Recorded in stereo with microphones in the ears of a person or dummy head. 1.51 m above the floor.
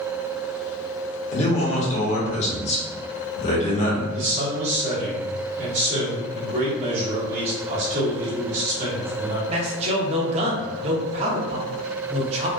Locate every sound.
1.3 s a man speaking: 35° left (ahead or behind), 1.0 m
4.1 s a man speaking: 35° right (ahead or behind), 1.2 m
9.5 s a man speaking: 30° right (ahead or behind), 0.7 m